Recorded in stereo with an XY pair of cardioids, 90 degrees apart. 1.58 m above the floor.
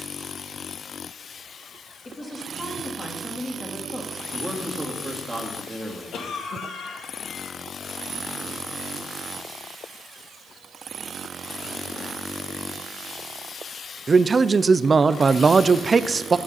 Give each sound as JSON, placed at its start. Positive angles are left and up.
{"t": 2.0, "sound": "a woman speaking", "azimuth_deg": 20, "distance_m": 2.0}
{"t": 4.3, "sound": "a man speaking", "azimuth_deg": -20, "distance_m": 2.5}
{"t": 6.1, "sound": "a cough", "azimuth_deg": 70, "distance_m": 2.0}
{"t": 14.1, "sound": "a man speaking", "azimuth_deg": -35, "distance_m": 0.5}